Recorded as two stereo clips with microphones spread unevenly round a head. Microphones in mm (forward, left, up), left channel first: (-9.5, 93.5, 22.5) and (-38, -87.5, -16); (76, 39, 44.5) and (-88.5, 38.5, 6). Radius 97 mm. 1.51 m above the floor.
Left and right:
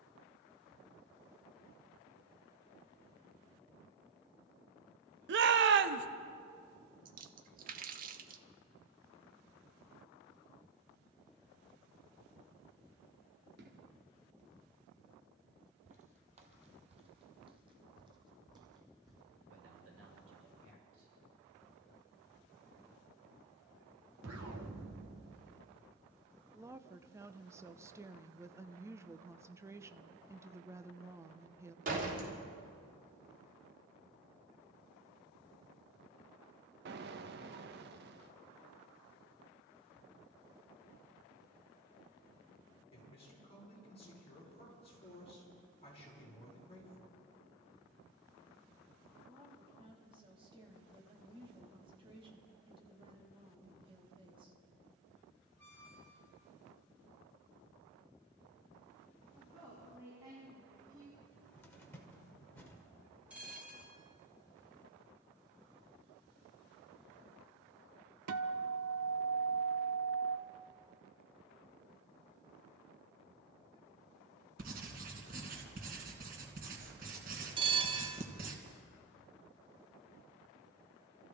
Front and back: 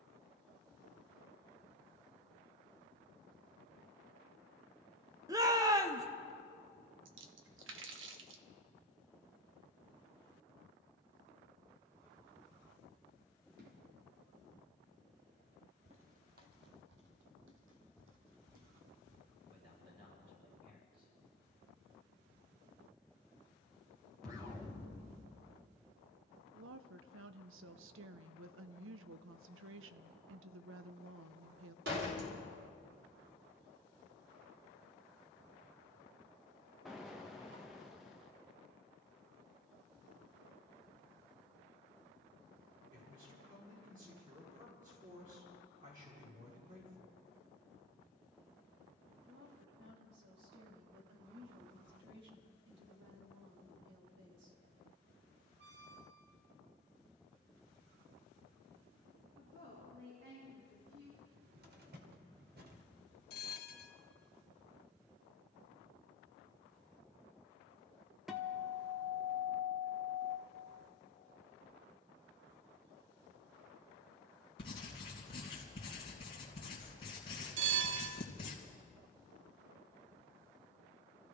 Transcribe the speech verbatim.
Without the knowledge of their parents. Lawford found himself staring with unusual concentration into the rather long and pale face. If Mister Conley can secure apartments for us, I shall be more than grateful. Lawford found himself staring with unusual concentration into the rather long and pale face. Hopefully I can help you.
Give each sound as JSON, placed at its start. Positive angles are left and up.
{"t": 5.3, "sound": "a shout", "azimuth_deg": -115, "distance_m": 0.9}
{"t": 7.0, "sound": "a splash", "azimuth_deg": -145, "distance_m": 0.9}
{"t": 13.6, "sound": "an explosion", "azimuth_deg": -130, "distance_m": 1.8}
{"t": 15.9, "sound": "footsteps", "azimuth_deg": -130, "distance_m": 1.7}
{"t": 19.5, "sound": "a man speaking", "azimuth_deg": -115, "distance_m": 6.5}
{"t": 24.2, "sound": "an explosion", "azimuth_deg": -105, "distance_m": 2.0}
{"t": 26.5, "sound": "a woman speaking", "azimuth_deg": 180, "distance_m": 0.7}
{"t": 31.9, "sound": "a door slam", "azimuth_deg": -145, "distance_m": 3.5}
{"t": 36.9, "sound": "an explosion", "azimuth_deg": -80, "distance_m": 0.8}
{"t": 42.9, "sound": "a man speaking", "azimuth_deg": 140, "distance_m": 6.5}
{"t": 49.2, "sound": "a woman speaking", "azimuth_deg": -165, "distance_m": 4.0}
{"t": 55.6, "sound": "a squeak", "azimuth_deg": 155, "distance_m": 1.4}
{"t": 59.4, "sound": "a woman speaking", "azimuth_deg": -175, "distance_m": 5.0}
{"t": 61.2, "sound": "a cupboard door", "azimuth_deg": 155, "distance_m": 2.0}
{"t": 63.3, "sound": "a bell", "azimuth_deg": -10, "distance_m": 1.1}
{"t": 68.3, "sound": "a guitar", "azimuth_deg": -90, "distance_m": 0.8}
{"t": 74.6, "sound": "writing", "azimuth_deg": -50, "distance_m": 2.5}
{"t": 77.6, "sound": "a bell", "azimuth_deg": -170, "distance_m": 0.8}